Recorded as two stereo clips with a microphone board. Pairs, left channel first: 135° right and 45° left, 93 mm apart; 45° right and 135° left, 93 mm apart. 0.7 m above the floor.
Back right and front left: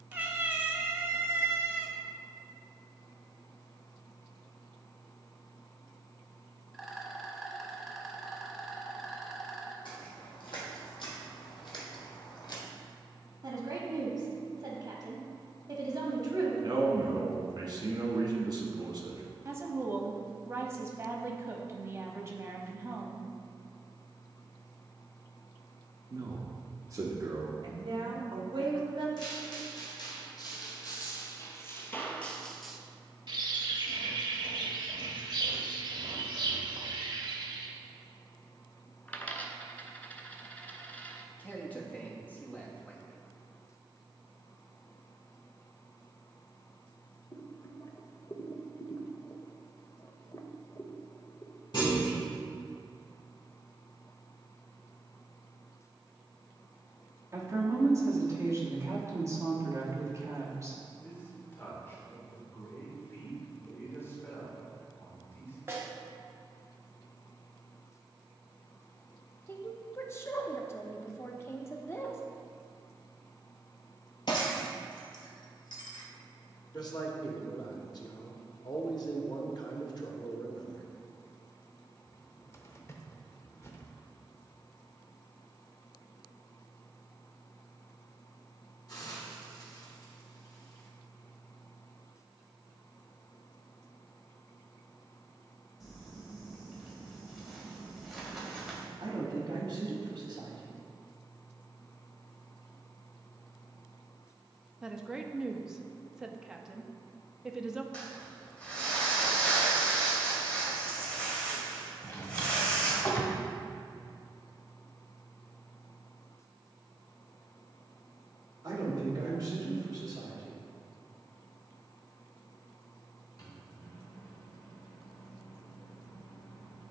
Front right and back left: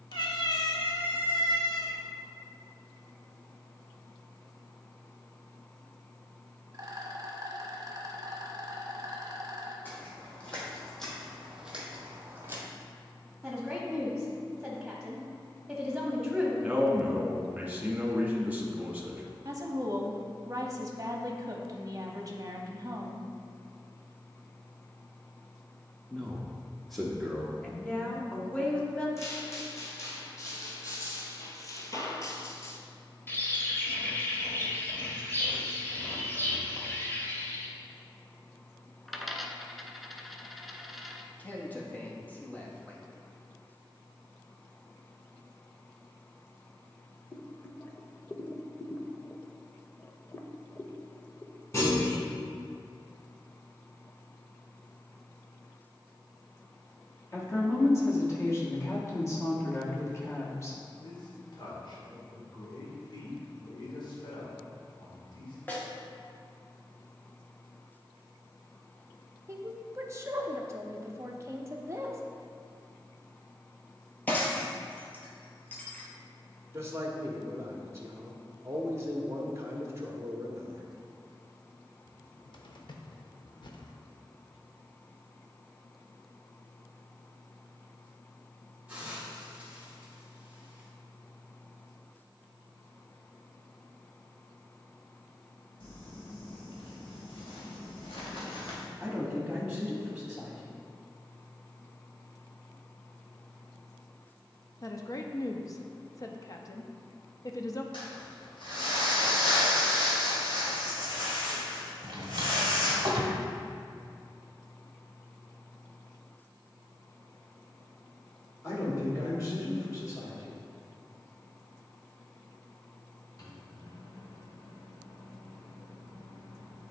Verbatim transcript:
That is great news, said the captain. If it is only true... No, no. I see no reason to suppose it. As a rule, rice is badly cooked in the average American home. No, said the girl. And now, away with them. Ken took things, he laughed lightly. After a moment's hesitation, the captain sauntered after the cabs. This touch of the great feet laid a spell on these... He would surely have told me before it came to this. Just like me when I was young. Always in one kind of trouble or another. I don't think I am suited for society. That is great news, said the captain. If it is open... I don't think I am suited for society.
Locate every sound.
0.1 s a cat meowing: 25° right, 0.8 m
6.7 s a rattle: 135° left, 1.0 m
9.8 s footsteps: 115° right, 2 m; by 12.6 s 170° right, 1.4 m
13.4 s a woman speaking: 50° left, 1.4 m
16.6 s a man speaking: 65° left, 1.1 m
19.4 s a woman speaking: 95° left, 0.8 m
26.1 s a man speaking: 40° left, 0.7 m
27.6 s a woman speaking: 30° left, 1.2 m
29.2 s footsteps: 100° right, 2 m; by 32.8 s 35° right, 0.7 m
33.3 s a bird: 20° left, 1.0 m
39.1 s a dropped coin: 140° right, 0.6 m
41.4 s a man speaking: 90° right, 1.0 m
47.3 s boiling: 100° right, 0.5 m
51.7 s a clunk: 105° right, 2 m
57.3 s a woman speaking: straight ahead, 1.4 m
61.0 s a man speaking: 75° right, 1.8 m
65.7 s a snare drum: 10° left, 1.2 m
69.5 s a woman speaking: 175° left, 0.7 m
74.3 s breaking glass: 115° right, 1.4 m
76.7 s a man speaking: 170° right, 1.1 m
82.1 s a cupboard door: 75° right, 0.7 m
88.9 s a hiss: 155° right, 1.6 m
95.8 s crumpling: 40° right, 1.7 m
99.0 s a man speaking: 50° left, 1.2 m
104.8 s a woman speaking: 35° right, 0.6 m
107.9 s crumpling: 55° right, 2 m
112.0 s a drawer: 170° left, 1.0 m
118.6 s a man speaking: straight ahead, 2.5 m
123.4 s a microwave: 90° right, 1.5 m